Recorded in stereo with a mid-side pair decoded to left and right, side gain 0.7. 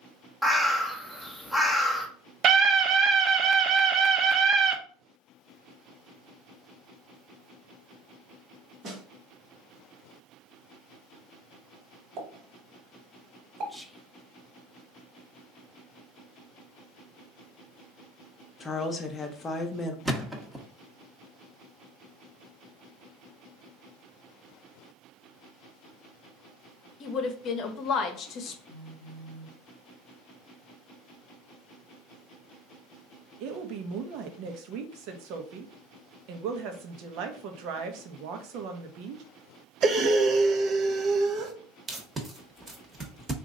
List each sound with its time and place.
0.4 s a bird: straight ahead, 0.8 m
2.4 s a scream: 35° right, 0.9 m
8.8 s a snare drum: 45° right, 1.5 m
12.2 s a pop: 50° right, 1.5 m
13.7 s whispering: straight ahead, 0.6 m
18.6 s a woman speaking: 25° left, 0.9 m
20.1 s a thud: 5° right, 0.9 m
27.0 s a woman speaking: 45° left, 0.8 m
28.7 s a phone buzzing: 30° left, 1.3 m
33.4 s a woman speaking: 65° right, 0.9 m
39.8 s breathing: 35° right, 0.7 m
41.9 s tape being pulled: 20° right, 1.1 m